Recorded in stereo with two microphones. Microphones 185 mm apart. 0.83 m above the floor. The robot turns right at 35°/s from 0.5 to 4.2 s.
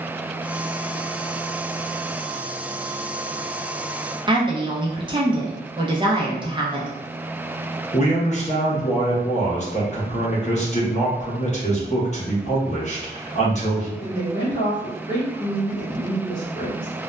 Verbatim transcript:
Anthony only pretended or desired to have it. We understand why it was that Copernicus did not permit his book to be published until he... They went off with great glee and needless praise.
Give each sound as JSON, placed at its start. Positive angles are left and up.
{"t": 4.3, "sound": "a woman speaking", "side_deg": -25, "distance_m": 0.6}
{"t": 7.9, "sound": "a man speaking", "side_deg": 40, "distance_m": 0.9}
{"t": 14.0, "sound": "a woman speaking", "side_deg": 30, "distance_m": 1.3}